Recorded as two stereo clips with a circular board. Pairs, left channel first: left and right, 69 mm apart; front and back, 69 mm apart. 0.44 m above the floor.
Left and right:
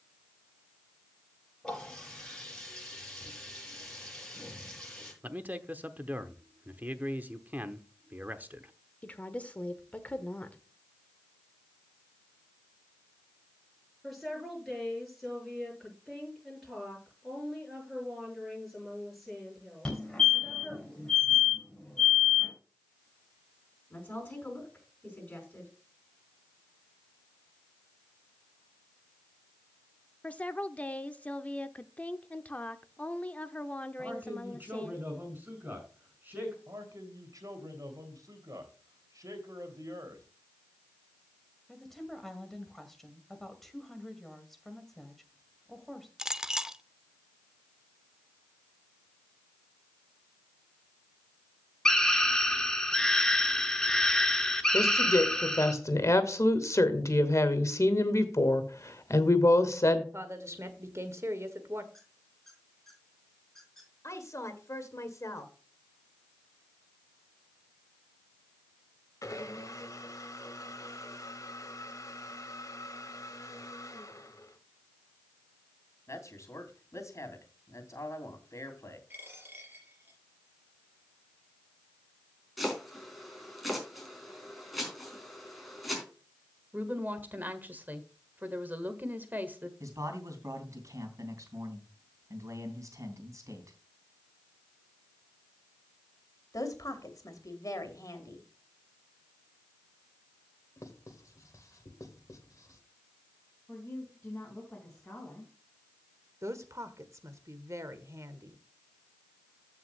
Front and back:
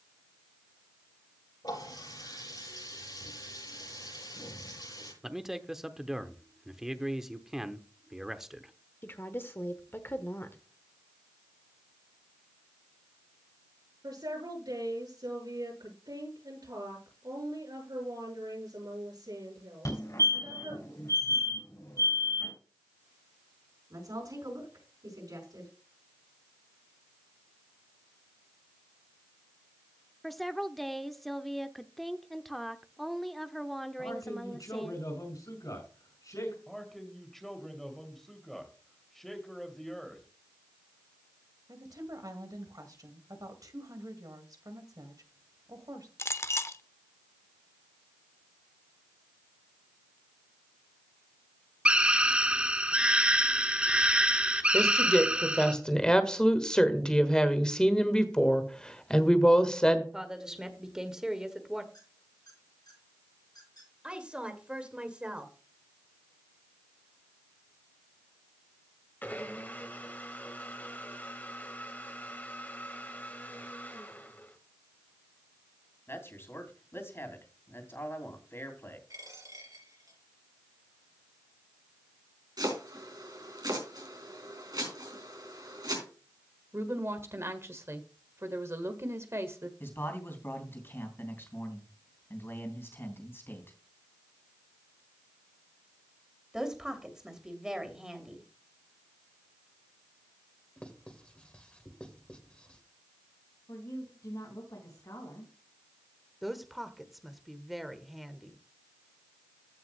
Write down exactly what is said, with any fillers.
Let me take this up to Durham, and if he agrees, you can be arrested. He tried to sleep, but could not. For several days, Sylvia could think and talk only of her wanderings among the sandhills, and of her... Let's all take a look, he suggested. For several days, Sylvia could think and talk only of her wanderings Hearken, among the children sand. of Umsuka. Shake, hearken, you children of Umsuka, shaker of the earth. By the timber island in question, about two hundred yards from its edge, a horse. Mister Dick professed an absolute certainty of having seen him before, and we both said... Father De Smet became serious at once. I saw it first myself. That's your sort. Let's have it. That's all I want. Fair play. Reuben watched him anxiously, for there was a look in his face that... His body was brought into camp the next morning, and lay in his tent in state. Those pockets must be very handy. For you do not look like a scholar. Those pockets must be very handy.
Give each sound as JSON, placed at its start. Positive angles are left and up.
{"t": 1.6, "sound": "a running tap", "azimuth_deg": 10, "distance_m": 6.5}
{"t": 5.2, "sound": "a man speaking", "azimuth_deg": -100, "distance_m": 0.8}
{"t": 9.0, "sound": "a woman speaking", "azimuth_deg": 30, "distance_m": 1.2}
{"t": 14.0, "sound": "a woman speaking", "azimuth_deg": 180, "distance_m": 7.0}
{"t": 19.9, "sound": "a fire alarm", "azimuth_deg": 15, "distance_m": 3.5}
{"t": 23.9, "sound": "a woman speaking", "azimuth_deg": 160, "distance_m": 5.5}
{"t": 30.2, "sound": "a woman speaking", "azimuth_deg": 80, "distance_m": 0.7}
{"t": 34.0, "sound": "a man speaking", "azimuth_deg": -30, "distance_m": 6.0}
{"t": 36.7, "sound": "a man speaking", "azimuth_deg": -85, "distance_m": 2.5}
{"t": 41.7, "sound": "a woman speaking", "azimuth_deg": 175, "distance_m": 2.0}
{"t": 46.2, "sound": "a clink", "azimuth_deg": -15, "distance_m": 0.6}
{"t": 51.9, "sound": "a scream", "azimuth_deg": 150, "distance_m": 1.2}
{"t": 54.7, "sound": "a woman speaking", "azimuth_deg": 75, "distance_m": 1.5}
{"t": 60.1, "sound": "a woman speaking", "azimuth_deg": -100, "distance_m": 1.6}
{"t": 61.9, "sound": "a squeak", "azimuth_deg": 5, "distance_m": 3.5}
{"t": 64.0, "sound": "a woman speaking", "azimuth_deg": 110, "distance_m": 1.9}
{"t": 69.2, "sound": "a blender", "azimuth_deg": 60, "distance_m": 1.3}
{"t": 76.1, "sound": "a man speaking", "azimuth_deg": 50, "distance_m": 2.5}
{"t": 79.1, "sound": "a dropped coin", "azimuth_deg": -150, "distance_m": 4.5}
{"t": 82.6, "sound": "chopping", "azimuth_deg": 180, "distance_m": 4.0}
{"t": 86.7, "sound": "a woman speaking", "azimuth_deg": -145, "distance_m": 1.5}
{"t": 89.8, "sound": "a man speaking", "azimuth_deg": -55, "distance_m": 3.0}
{"t": 96.5, "sound": "a woman speaking", "azimuth_deg": 100, "distance_m": 2.5}
{"t": 100.8, "sound": "writing", "azimuth_deg": 70, "distance_m": 1.7}
{"t": 103.7, "sound": "a woman speaking", "azimuth_deg": 20, "distance_m": 4.0}
{"t": 106.4, "sound": "a woman speaking", "azimuth_deg": -90, "distance_m": 1.2}